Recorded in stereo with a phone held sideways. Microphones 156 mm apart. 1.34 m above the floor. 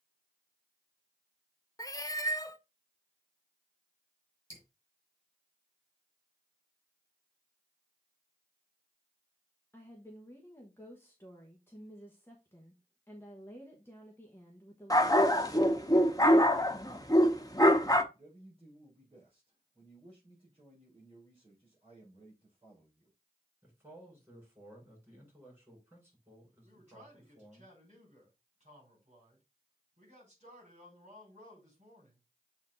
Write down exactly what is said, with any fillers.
I had been reading a ghost story to Missus Sefton, and I laid it down at the end with the Whatever you do will be best. When you wish me to join you in your researches, I am ready to follow you. It follows, therefore, that the intellectual principle is we the proper form. We were trying to get form. to Chattanooga, Tom replied. We got started on the wrong road this morning.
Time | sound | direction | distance
1.8 | a cat meowing | 20° left (ahead or behind) | 0.5 m
4.5 | dripping | 45° right (ahead or behind) | 4.5 m
9.7 | a woman speaking | 15° left (ahead or behind) | 1.3 m
14.9 | a dog barking | 20° left (ahead or behind) | 0.8 m
18.1 | a man speaking | 35° right (ahead or behind) | 5 m
23.6 | a man speaking | 15° right (ahead or behind) | 6.5 m
26.6 | a man speaking | 45° right (ahead or behind) | 6 m